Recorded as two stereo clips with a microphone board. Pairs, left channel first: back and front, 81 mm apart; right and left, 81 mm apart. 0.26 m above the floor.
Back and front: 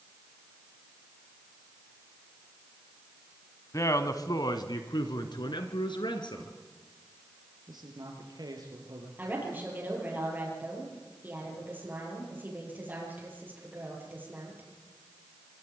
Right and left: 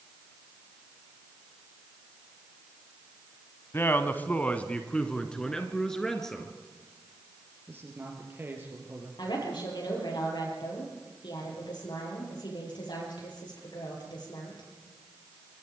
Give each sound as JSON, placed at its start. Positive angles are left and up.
{"t": 3.7, "sound": "a man speaking", "azimuth_deg": -145, "distance_m": 1.4}
{"t": 7.7, "sound": "a man speaking", "azimuth_deg": 30, "distance_m": 5.0}
{"t": 9.2, "sound": "a woman speaking", "azimuth_deg": -70, "distance_m": 8.0}